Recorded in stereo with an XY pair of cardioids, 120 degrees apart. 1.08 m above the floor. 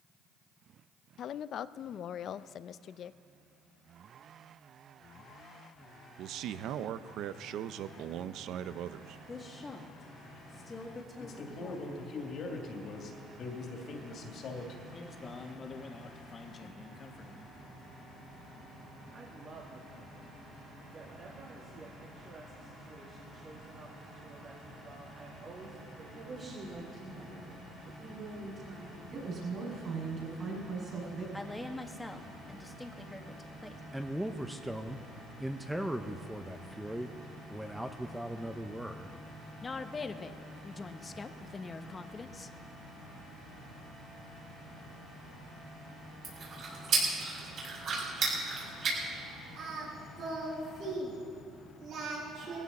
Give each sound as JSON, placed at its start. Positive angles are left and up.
{"t": 1.2, "sound": "a woman speaking", "azimuth_deg": 55, "distance_m": 0.5}
{"t": 6.2, "sound": "a man speaking", "azimuth_deg": -70, "distance_m": 0.6}
{"t": 9.3, "sound": "a woman speaking", "azimuth_deg": 25, "distance_m": 1.9}
{"t": 11.2, "sound": "a man speaking", "azimuth_deg": 55, "distance_m": 2.5}
{"t": 14.9, "sound": "a man speaking", "azimuth_deg": 35, "distance_m": 1.6}
{"t": 19.1, "sound": "a woman speaking", "azimuth_deg": -45, "distance_m": 1.9}
{"t": 26.1, "sound": "a woman speaking", "azimuth_deg": -50, "distance_m": 3.5}
{"t": 29.1, "sound": "a woman speaking", "azimuth_deg": -45, "distance_m": 6.5}
{"t": 31.3, "sound": "a woman speaking", "azimuth_deg": 10, "distance_m": 1.4}
{"t": 33.9, "sound": "a man speaking", "azimuth_deg": -5, "distance_m": 0.7}
{"t": 39.6, "sound": "a woman speaking", "azimuth_deg": 25, "distance_m": 0.9}
{"t": 46.2, "sound": "chewing", "azimuth_deg": -55, "distance_m": 6.0}
{"t": 49.6, "sound": "singing", "azimuth_deg": -65, "distance_m": 7.5}